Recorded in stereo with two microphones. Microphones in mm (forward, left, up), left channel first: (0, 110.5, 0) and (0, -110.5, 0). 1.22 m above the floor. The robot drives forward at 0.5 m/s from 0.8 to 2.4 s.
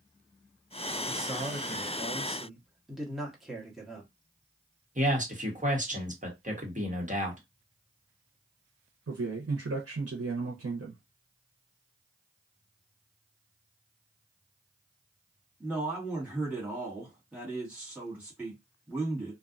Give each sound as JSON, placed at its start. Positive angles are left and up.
{"t": 1.1, "sound": "a man speaking", "side_deg": -5, "distance_m": 0.6}
{"t": 5.0, "sound": "a man speaking", "side_deg": -35, "distance_m": 1.1}
{"t": 9.1, "sound": "a man speaking", "side_deg": -80, "distance_m": 0.7}
{"t": 15.6, "sound": "a man speaking", "side_deg": -5, "distance_m": 1.7}